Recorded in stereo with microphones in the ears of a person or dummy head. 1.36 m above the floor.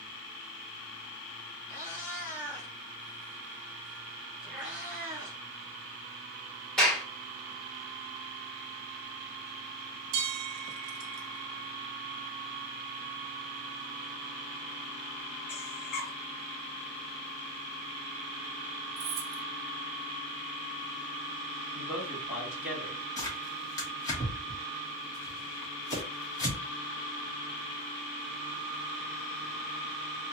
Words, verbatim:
Both reply together.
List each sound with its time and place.
1.7 s a cat meowing: 15° left (ahead or behind), 3 m; by 5.4 s 20° right (ahead or behind), 1.1 m
6.8 s a clap: centre (ahead or behind), 3 m
10.1 s a bell: 65° right (ahead or behind), 0.9 m
15.5 s breathing: 45° left (ahead or behind), 0.9 m
19.0 s keys jangling: 60° right (ahead or behind), 1.0 m
21.7 s a man speaking: 5° right (ahead or behind), 3 m
23.2 s tearing paper: 20° left (ahead or behind), 2 m